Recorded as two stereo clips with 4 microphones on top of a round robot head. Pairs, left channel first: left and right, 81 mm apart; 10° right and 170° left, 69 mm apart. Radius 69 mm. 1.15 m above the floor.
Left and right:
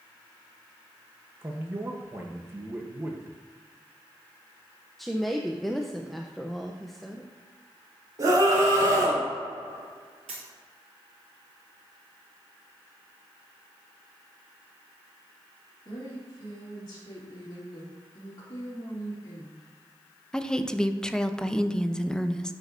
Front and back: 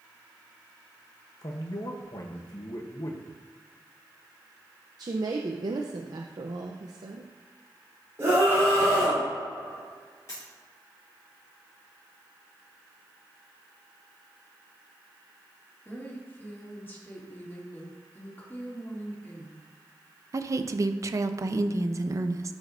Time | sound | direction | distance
1.4 | a man speaking | 30° right | 0.8 m
5.0 | a woman speaking | 175° left | 0.6 m
8.2 | a scream | 130° right | 3 m
10.3 | a dropped coin | 70° right | 1.8 m
15.8 | a woman speaking | 50° left | 2.5 m
20.3 | a woman speaking | 165° left | 0.6 m